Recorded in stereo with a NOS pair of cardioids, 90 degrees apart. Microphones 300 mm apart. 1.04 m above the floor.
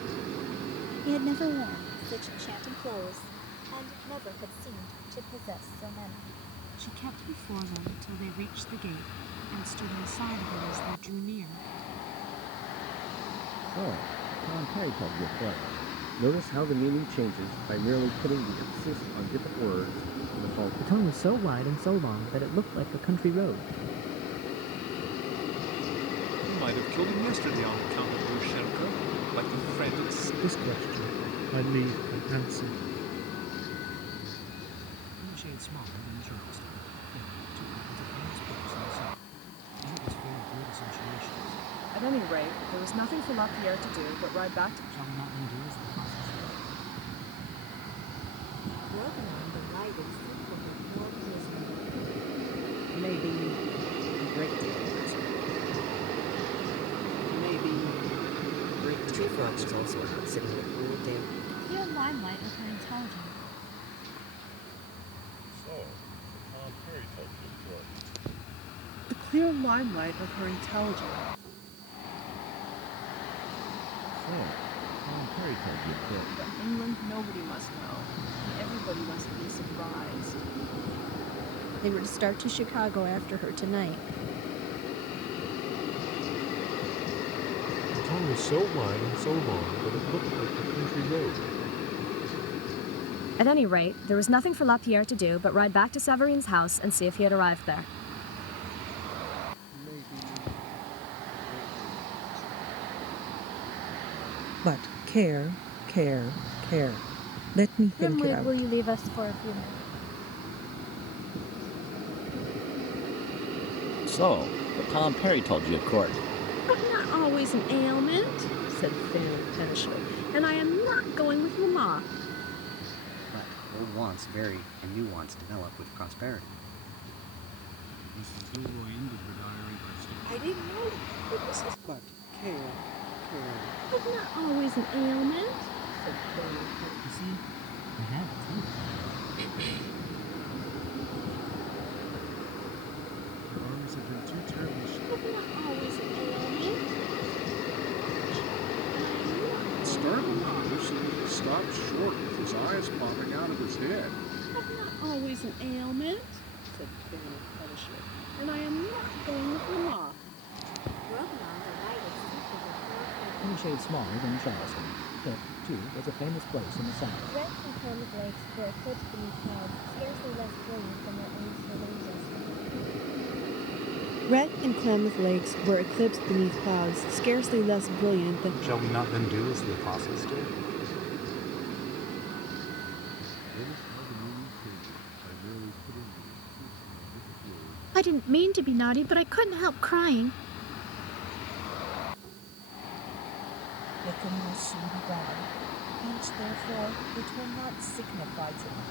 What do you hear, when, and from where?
1.1 s a woman speaking: 30° right; by 6.3 s 10° right
6.8 s a woman speaking: 65° right
13.6 s a man speaking: 15° right
16.2 s a man speaking: 50° right
20.8 s a man speaking: 55° right
26.5 s a man speaking: 70° right
30.4 s a man speaking: 45° right
35.2 s a man speaking: 55° right
41.9 s a woman speaking: 50° right
44.9 s a man speaking: 15° right
48.9 s a woman speaking: 65° right
52.9 s a man speaking: 5° right
57.3 s a man speaking: 60° right
59.1 s a man speaking: 40° right
61.5 s a woman speaking: 25° right
65.5 s a man speaking: 30° right
69.1 s a woman speaking: 35° right
74.1 s a man speaking: 55° right
76.3 s a woman speaking: 5° left
81.8 s a woman speaking: 70° right
88.0 s a man speaking: straight ahead
93.4 s a woman speaking: 60° left
99.7 s a man speaking: 10° right
104.6 s a woman speaking: 30° right
108.0 s a woman speaking: 10° left
114.1 s a man speaking: 20° left
116.7 s a woman speaking: 50° left
123.3 s a man speaking: 65° right
128.1 s a man speaking: 40° right
130.2 s a woman speaking: 25° right
131.9 s a woman speaking: 25° right
133.9 s a woman speaking: 40° right
137.0 s a man speaking: 25° right
139.4 s a cough: 70° right
143.5 s a man speaking: 55° right
145.1 s a woman speaking: 20° right
149.8 s a man speaking: 45° right
154.5 s a woman speaking: 25° right
161.0 s a woman speaking: 55° right
163.4 s a man speaking: 25° left
167.3 s a woman speaking: 25° right
174.3 s a woman speaking: 25° right
178.6 s a man speaking: straight ahead
183.5 s a man speaking: 45° right
187.9 s a woman speaking: 55° right
194.0 s a woman speaking: 20° right